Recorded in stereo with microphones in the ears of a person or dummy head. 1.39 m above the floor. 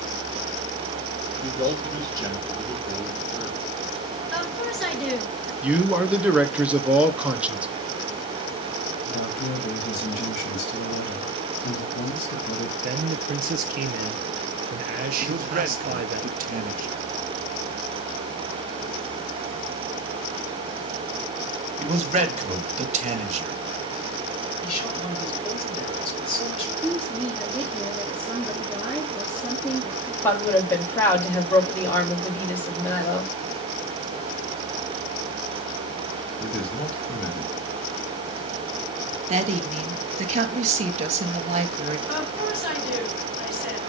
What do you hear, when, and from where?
1.4 s a man speaking: 20° right (ahead or behind), 2.5 m
4.3 s a woman speaking: 5° left (ahead or behind), 2 m
5.6 s a man speaking: 5° right (ahead or behind), 0.9 m
9.1 s a man speaking: 60° left (ahead or behind), 2.5 m
12.8 s a man speaking: 50° right (ahead or behind), 0.6 m
15.2 s a man speaking: 45° right (ahead or behind), 0.6 m
21.8 s a man speaking: 40° right (ahead or behind), 1.9 m
24.6 s a man speaking: 35° left (ahead or behind), 4 m
26.8 s a woman speaking: 5° left (ahead or behind), 3 m
30.2 s a woman speaking: 15° left (ahead or behind), 2 m
36.4 s a man speaking: 10° left (ahead or behind), 1.8 m
39.3 s a woman speaking: 40° right (ahead or behind), 1.3 m
42.1 s a woman speaking: centre (ahead or behind), 5.5 m